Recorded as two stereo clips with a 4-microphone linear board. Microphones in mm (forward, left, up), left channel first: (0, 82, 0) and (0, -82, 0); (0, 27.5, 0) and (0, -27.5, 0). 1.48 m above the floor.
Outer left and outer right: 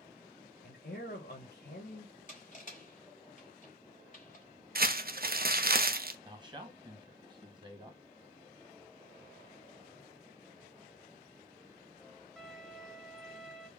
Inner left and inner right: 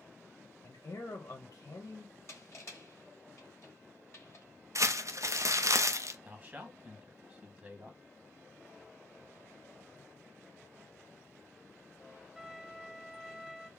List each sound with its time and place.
0.6 s a man speaking: 65° left (ahead or behind), 1.3 m
2.3 s crushing: 50° left (ahead or behind), 2.5 m
4.8 s crumpling: 60° right (ahead or behind), 0.6 m
6.2 s a man speaking: 25° right (ahead or behind), 1.2 m
12.4 s a violin: centre (ahead or behind), 0.9 m